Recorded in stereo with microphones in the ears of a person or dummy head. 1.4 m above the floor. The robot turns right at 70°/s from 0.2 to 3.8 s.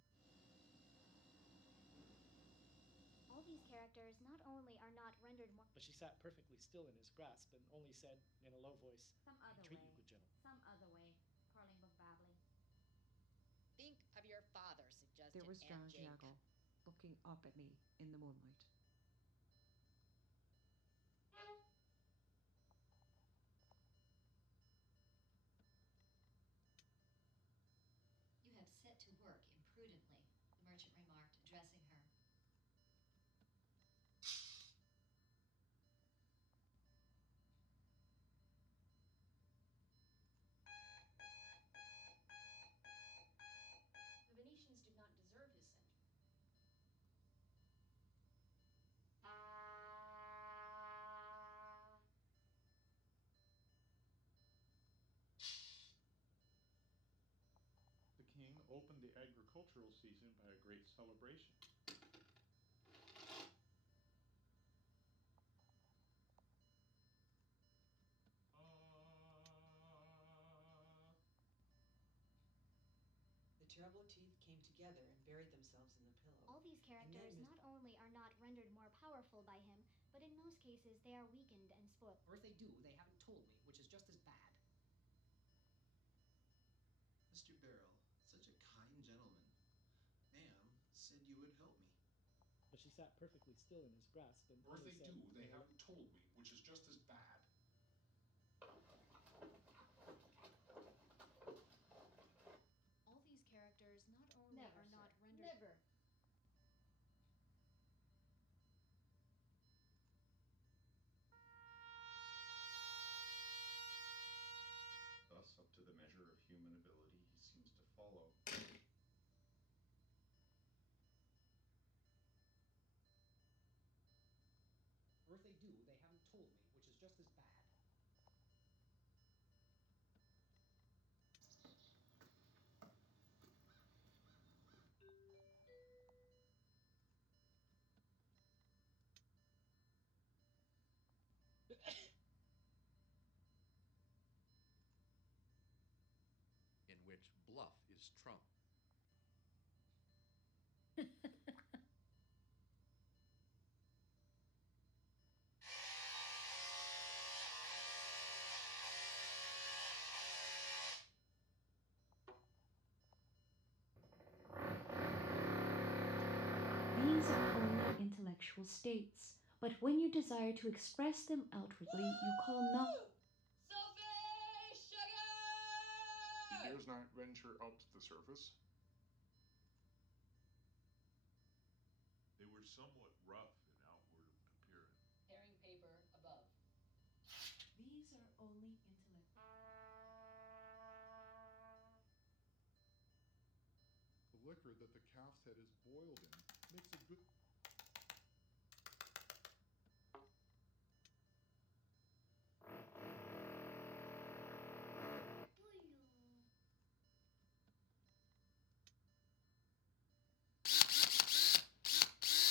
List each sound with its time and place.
3.3 s a woman speaking: 135° left, 0.8 m; by 5.6 s 175° left, 0.8 m
5.7 s a man speaking: 5° left (ahead or behind), 1.4 m
9.3 s a woman speaking: 65° left (ahead or behind), 1.1 m
13.8 s a woman speaking: 45° right (ahead or behind), 0.9 m
15.3 s a woman speaking: 70° right (ahead or behind), 0.6 m
21.3 s a violin: 5° left (ahead or behind), 0.6 m
28.4 s a woman speaking: 55° right (ahead or behind), 4 m
34.2 s breaking glass: 20° right (ahead or behind), 3 m
40.7 s an alarm clock: 80° left, 4 m
44.3 s a woman speaking: 15° right (ahead or behind), 6 m
49.2 s a trumpet: 20° right (ahead or behind), 7.5 m
55.4 s breaking glass: 30° left (ahead or behind), 2.5 m
58.2 s a man speaking: 30° right (ahead or behind), 1.2 m
61.6 s crushing: 5° left (ahead or behind), 3.5 m
68.5 s singing: 25° right (ahead or behind), 6.5 m
73.6 s a woman speaking: 40° right (ahead or behind), 5.5 m
76.5 s a woman speaking: 5° right (ahead or behind), 1.2 m
82.3 s a man speaking: 70° right (ahead or behind), 1.5 m
87.3 s a man speaking: 70° right (ahead or behind), 2.5 m
92.7 s a man speaking: 40° left (ahead or behind), 0.7 m
94.6 s a man speaking: 40° right (ahead or behind), 7 m
98.6 s breathing: 10° right (ahead or behind), 5 m
103.1 s a woman speaking: 55° left (ahead or behind), 2.0 m
104.5 s a woman speaking: 10° left (ahead or behind), 1.6 m
111.3 s a trumpet: 40° right (ahead or behind), 1.3 m
115.3 s a man speaking: 10° right (ahead or behind), 7 m
118.5 s a door slam: 45° left (ahead or behind), 1.2 m
125.3 s a man speaking: 40° right (ahead or behind), 1.6 m
131.4 s a bird: 70° right (ahead or behind), 1.7 m
135.0 s a doorbell: 35° left (ahead or behind), 3 m
141.7 s a sneeze: 25° right (ahead or behind), 0.5 m
146.9 s a man speaking: 65° left (ahead or behind), 0.9 m
151.0 s a giggle: 35° left (ahead or behind), 0.5 m
155.6 s hammering: 10° left (ahead or behind), 3 m
162.3 s a thud: 15° right (ahead or behind), 6.5 m
164.0 s a drill: 10° right (ahead or behind), 1.8 m
166.9 s a woman speaking: 10° left (ahead or behind), 0.9 m
171.9 s a shout: 15° right (ahead or behind), 7 m
176.5 s a man speaking: 20° right (ahead or behind), 1.7 m
182.4 s a man speaking: 80° right, 1.6 m
185.3 s tearing paper: 25° right (ahead or behind), 6.5 m
187.7 s a woman speaking: 40° left (ahead or behind), 3 m
189.3 s a trumpet: 40° right (ahead or behind), 1.1 m
194.3 s a man speaking: 45° left (ahead or behind), 1.1 m
196.2 s typing on a keyboard: 65° left (ahead or behind), 1.1 m
200.1 s a thud: centre (ahead or behind), 1.0 m
202.6 s a drill: 15° left (ahead or behind), 0.6 m
205.6 s a child speaking: 60° right (ahead or behind), 3 m
210.7 s a drill: 50° left (ahead or behind), 0.5 m